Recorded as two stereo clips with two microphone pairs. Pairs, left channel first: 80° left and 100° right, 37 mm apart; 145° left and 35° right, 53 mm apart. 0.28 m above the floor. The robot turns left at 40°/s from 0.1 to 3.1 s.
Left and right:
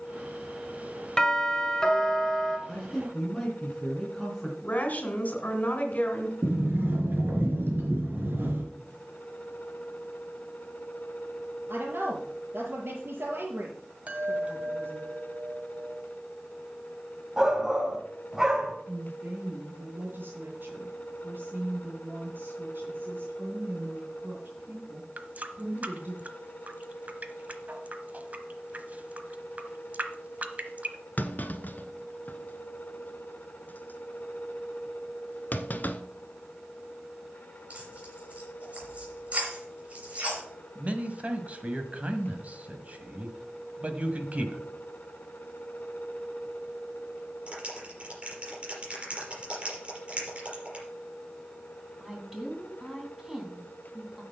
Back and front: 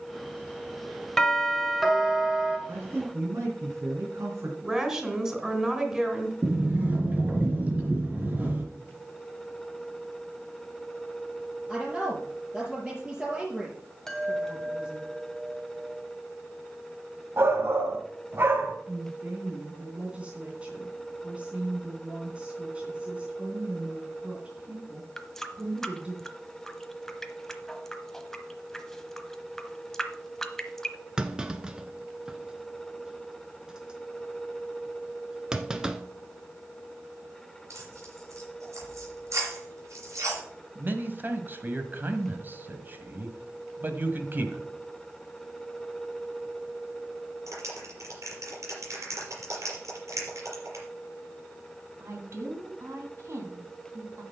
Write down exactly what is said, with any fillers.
I think we might be fairly comfortable. Rations are not a guarantee. I don't know. That's what makes me so angry. In vain, the legislature, foreseeing the wants which exist only in the corrupt people, permitted to Many thanks for your kindness, said she, but you can keep it. I do, I can.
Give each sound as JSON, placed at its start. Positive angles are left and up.
{"t": 1.2, "sound": "a doorbell", "azimuth_deg": 80, "distance_m": 1.7}
{"t": 2.7, "sound": "a man speaking", "azimuth_deg": 10, "distance_m": 2.5}
{"t": 4.6, "sound": "a woman speaking", "azimuth_deg": 45, "distance_m": 2.5}
{"t": 6.4, "sound": "a sliding door", "azimuth_deg": -90, "distance_m": 3.5}
{"t": 11.7, "sound": "a woman speaking", "azimuth_deg": -110, "distance_m": 4.5}
{"t": 14.1, "sound": "a chime", "azimuth_deg": -135, "distance_m": 1.8}
{"t": 17.4, "sound": "a shout", "azimuth_deg": -30, "distance_m": 1.6}
{"t": 18.9, "sound": "a woman speaking", "azimuth_deg": -95, "distance_m": 3.0}
{"t": 25.2, "sound": "a running tap", "azimuth_deg": -130, "distance_m": 1.0}
{"t": 31.2, "sound": "a clunk", "azimuth_deg": 40, "distance_m": 0.9}
{"t": 37.7, "sound": "tearing paper", "azimuth_deg": -50, "distance_m": 5.5}
{"t": 40.8, "sound": "a man speaking", "azimuth_deg": -65, "distance_m": 1.6}
{"t": 47.5, "sound": "a clap", "azimuth_deg": -40, "distance_m": 5.5}
{"t": 52.0, "sound": "a woman speaking", "azimuth_deg": -25, "distance_m": 2.5}